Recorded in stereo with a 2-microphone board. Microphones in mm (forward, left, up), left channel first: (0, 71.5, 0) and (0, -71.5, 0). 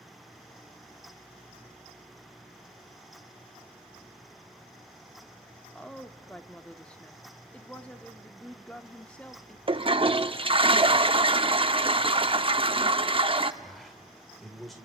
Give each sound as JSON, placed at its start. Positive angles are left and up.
{"t": 5.8, "sound": "a woman speaking", "side_deg": 5, "distance_m": 0.7}
{"t": 9.7, "sound": "a toilet flushing", "side_deg": -40, "distance_m": 0.7}
{"t": 13.6, "sound": "a man speaking", "side_deg": 0, "distance_m": 1.6}